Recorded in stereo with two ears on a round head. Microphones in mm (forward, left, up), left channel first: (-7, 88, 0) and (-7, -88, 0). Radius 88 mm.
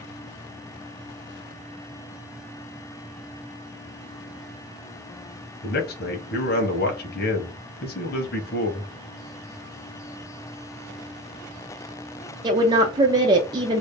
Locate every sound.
5.6 s a man speaking: 50° left (ahead or behind), 1.1 m
12.4 s a woman speaking: 25° right (ahead or behind), 0.6 m